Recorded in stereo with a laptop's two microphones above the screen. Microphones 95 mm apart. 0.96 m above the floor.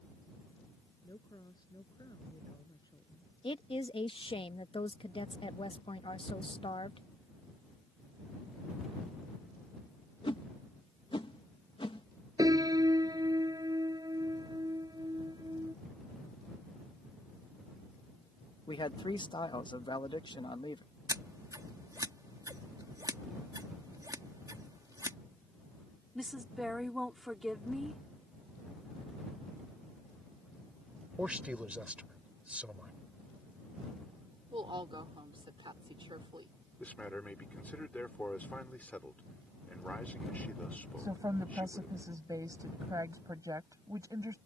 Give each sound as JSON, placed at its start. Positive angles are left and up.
{"t": 1.0, "sound": "a woman speaking", "side_deg": 40}
{"t": 3.4, "sound": "a woman speaking", "side_deg": 60}
{"t": 10.2, "sound": "a whoosh", "side_deg": 60}
{"t": 12.4, "sound": "a piano", "side_deg": -40}
{"t": 18.7, "sound": "a man speaking", "side_deg": 50}
{"t": 21.1, "sound": "scissors", "side_deg": -40}
{"t": 26.1, "sound": "a woman speaking", "side_deg": -5}
{"t": 31.2, "sound": "a man speaking", "side_deg": -10}
{"t": 34.5, "sound": "a woman speaking", "side_deg": -55}
{"t": 36.8, "sound": "a man speaking", "side_deg": 15}
{"t": 41.0, "sound": "a woman speaking", "side_deg": -35}